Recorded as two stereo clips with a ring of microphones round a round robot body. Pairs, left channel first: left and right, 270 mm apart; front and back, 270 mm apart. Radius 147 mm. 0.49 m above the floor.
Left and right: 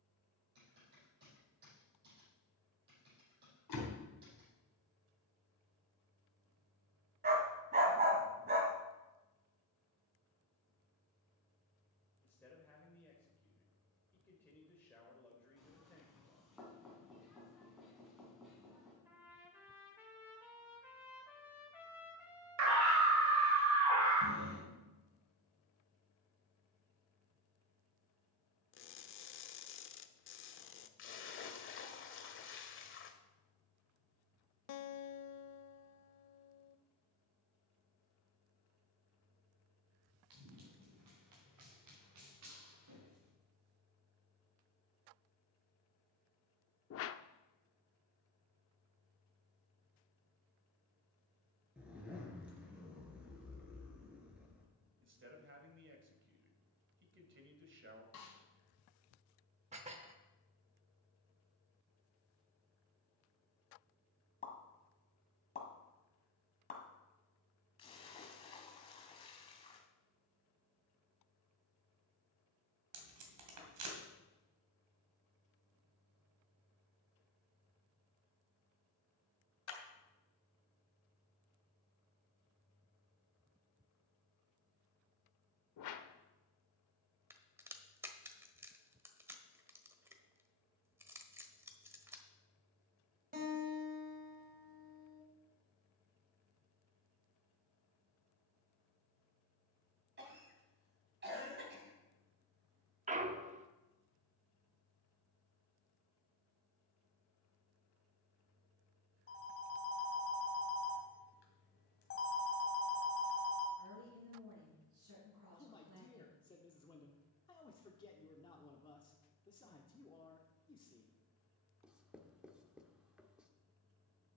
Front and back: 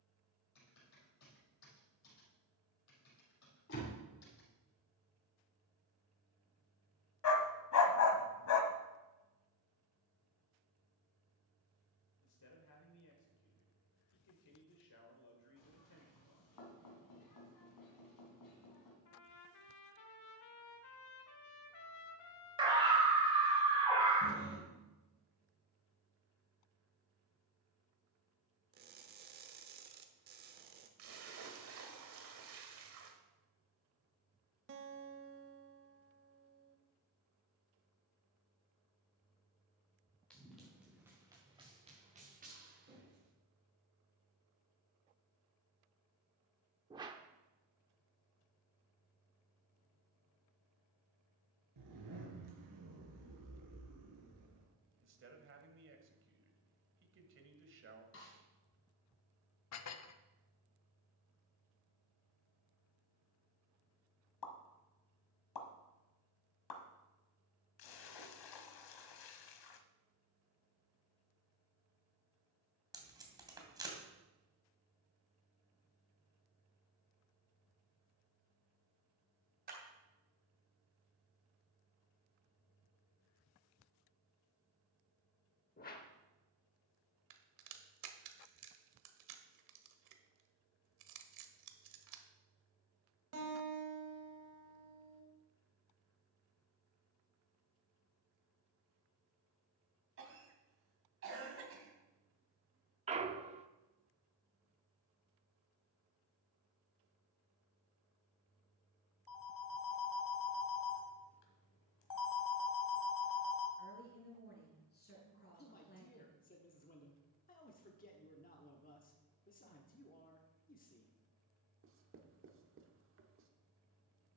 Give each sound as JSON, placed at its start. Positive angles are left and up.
{"t": 0.6, "sound": "typing on a keyboard", "azimuth_deg": -30, "distance_m": 6.5}
{"t": 3.7, "sound": "a door slam", "azimuth_deg": 55, "distance_m": 4.0}
{"t": 7.2, "sound": "a dog barking", "azimuth_deg": -25, "distance_m": 1.2}
{"t": 12.2, "sound": "a man speaking", "azimuth_deg": 5, "distance_m": 1.6}
{"t": 15.6, "sound": "knocking", "azimuth_deg": 0, "distance_m": 3.0}
{"t": 19.1, "sound": "a trumpet", "azimuth_deg": -5, "distance_m": 1.4}
{"t": 22.6, "sound": "a scream", "azimuth_deg": -110, "distance_m": 2.5}
{"t": 28.7, "sound": "crushing", "azimuth_deg": 125, "distance_m": 0.9}
{"t": 31.0, "sound": "a splash", "azimuth_deg": 135, "distance_m": 1.4}
{"t": 34.7, "sound": "a guitar", "azimuth_deg": 125, "distance_m": 0.6}
{"t": 40.3, "sound": "running footsteps", "azimuth_deg": -85, "distance_m": 4.5}
{"t": 46.9, "sound": "a whoosh", "azimuth_deg": 110, "distance_m": 0.6}
{"t": 51.8, "sound": "a zipper", "azimuth_deg": -175, "distance_m": 3.5}
{"t": 55.0, "sound": "a man speaking", "azimuth_deg": -135, "distance_m": 2.0}
{"t": 58.1, "sound": "a snare drum", "azimuth_deg": 50, "distance_m": 3.0}
{"t": 59.7, "sound": "dishes clattering", "azimuth_deg": -25, "distance_m": 0.7}
{"t": 64.4, "sound": "a pop", "azimuth_deg": 25, "distance_m": 1.6}
{"t": 67.8, "sound": "a splash", "azimuth_deg": 15, "distance_m": 0.9}
{"t": 72.9, "sound": "tape being pulled", "azimuth_deg": -105, "distance_m": 2.5}
{"t": 79.7, "sound": "a clap", "azimuth_deg": 120, "distance_m": 2.5}
{"t": 85.8, "sound": "a whoosh", "azimuth_deg": 60, "distance_m": 0.8}
{"t": 87.3, "sound": "a crack", "azimuth_deg": -170, "distance_m": 1.3}
{"t": 93.3, "sound": "a guitar", "azimuth_deg": -145, "distance_m": 3.5}
{"t": 100.2, "sound": "a cough", "azimuth_deg": -140, "distance_m": 4.0}
{"t": 103.1, "sound": "a clunk", "azimuth_deg": -130, "distance_m": 0.7}
{"t": 109.3, "sound": "a phone ringing", "azimuth_deg": 30, "distance_m": 1.9}
{"t": 113.8, "sound": "a woman speaking", "azimuth_deg": -55, "distance_m": 6.0}
{"t": 115.5, "sound": "a man speaking", "azimuth_deg": 30, "distance_m": 1.1}
{"t": 121.8, "sound": "writing", "azimuth_deg": -175, "distance_m": 1.3}